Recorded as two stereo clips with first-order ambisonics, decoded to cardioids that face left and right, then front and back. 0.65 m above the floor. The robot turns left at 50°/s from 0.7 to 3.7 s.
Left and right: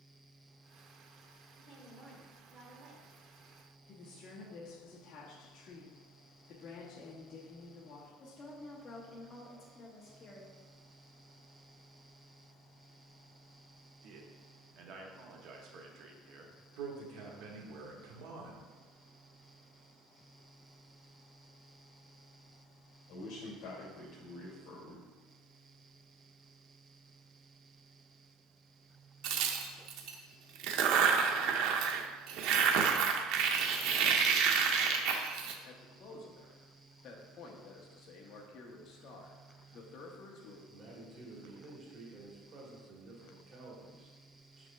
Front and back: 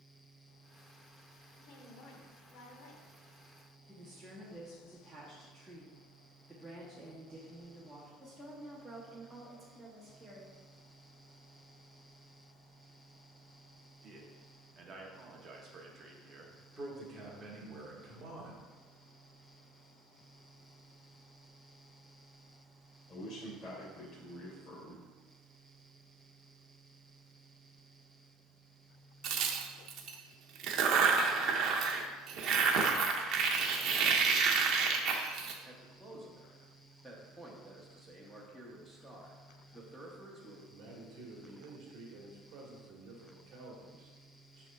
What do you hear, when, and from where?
1.6 s a woman speaking: 35° left, 1.7 m; by 3.1 s 40° right, 1.7 m
3.9 s a woman speaking: 90° left, 1.2 m
8.2 s a woman speaking: 85° left, 1.0 m
14.0 s a man speaking: 120° right, 1.0 m
16.8 s a man speaking: 105° right, 1.4 m
23.1 s a man speaking: 65° left, 3 m
29.2 s a crack: 125° right, 0.7 m
35.6 s a man speaking: 95° left, 0.9 m
40.7 s a man speaking: 140° right, 1.7 m